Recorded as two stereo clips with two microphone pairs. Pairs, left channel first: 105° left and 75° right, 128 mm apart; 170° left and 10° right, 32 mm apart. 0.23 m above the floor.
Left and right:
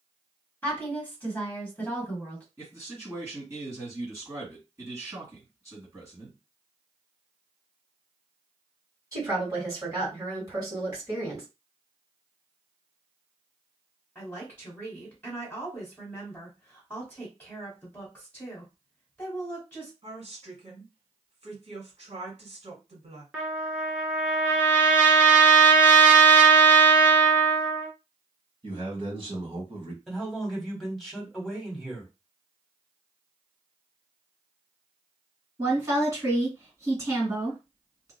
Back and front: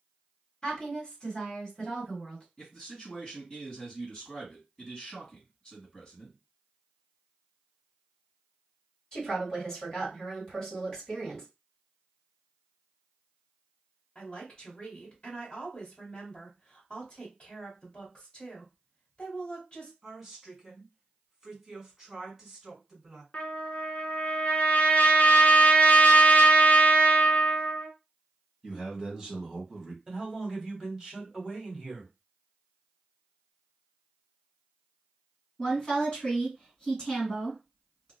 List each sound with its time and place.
0.6 s a woman speaking: 165° left, 1.6 m
2.6 s a man speaking: 130° right, 2 m
9.1 s a woman speaking: 125° right, 1.9 m
14.2 s a woman speaking: 170° left, 1.2 m
20.0 s a woman speaking: 85° right, 1.7 m
23.3 s a trumpet: 150° right, 0.8 m
28.6 s a man speaking: 85° right, 1.5 m
30.1 s a man speaking: 15° left, 1.3 m
35.6 s a woman speaking: 135° right, 2 m